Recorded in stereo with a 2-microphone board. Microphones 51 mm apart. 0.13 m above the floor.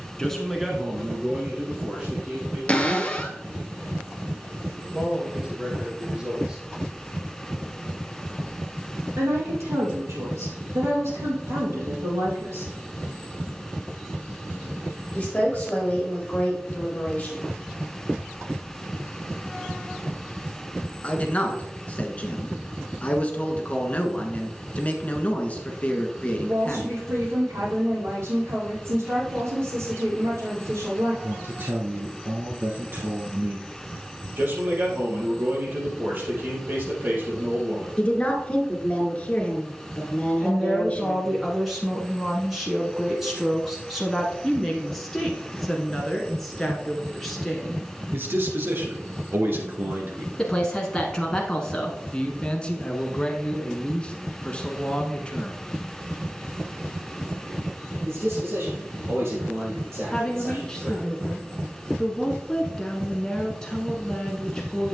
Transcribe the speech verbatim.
Just when they got home, we were going into the forest that gave me the following is the record of the results. And I can tell you, Joyce, that I was confounded at the likeness. He spoke slowly and with great deliberation. I did not, said Jim. I was told to call no one and to make no noise for fear of creating a panic. Walls should be free from pattern and lights and color, since dark walls necessitate much artificial light. I want to tell you all that he told me. Just when they got home and were going into the porch, they came face to face with an old woman. He did not think that men would hear him, but the man had... And therewithal the other smote him on his shield great strokes, so that... You make a mistake, said another, and stabbed him with her sting. His disposition, always inclined to be... The place has that drawback also. Do you fancy I will grant you a lease for so long a term? His disposition, always inclined to be... Having reached the river, the wolf led down the narrow tunneled land which bordered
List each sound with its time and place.
0.2 s a man speaking: 15° left (ahead or behind), 1.1 m; by 2.6 s 30° right (ahead or behind), 3.5 m
2.7 s a cupboard door: 25° left (ahead or behind), 1.1 m
4.8 s a man speaking: 10° right (ahead or behind), 4.5 m
9.2 s a woman speaking: 70° right (ahead or behind), 4.5 m
15.1 s a woman speaking: 25° left (ahead or behind), 4.5 m
21.0 s a man speaking: 30° left (ahead or behind), 1.3 m
26.4 s a woman speaking: 70° right (ahead or behind), 5 m
31.2 s a man speaking: 50° right (ahead or behind), 1.6 m
34.4 s a man speaking: 45° right (ahead or behind), 4 m
38.0 s a woman speaking: 30° left (ahead or behind), 1.8 m
40.4 s a woman speaking: centre (ahead or behind), 1.3 m
44.4 s a woman speaking: 5° left (ahead or behind), 1.7 m
48.1 s a man speaking: 50° right (ahead or behind), 2.0 m
50.4 s a woman speaking: 20° left (ahead or behind), 1.1 m
52.1 s a man speaking: 25° left (ahead or behind), 1.2 m
58.0 s a man speaking: 55° right (ahead or behind), 3.5 m
60.1 s a woman speaking: 15° left (ahead or behind), 1.1 m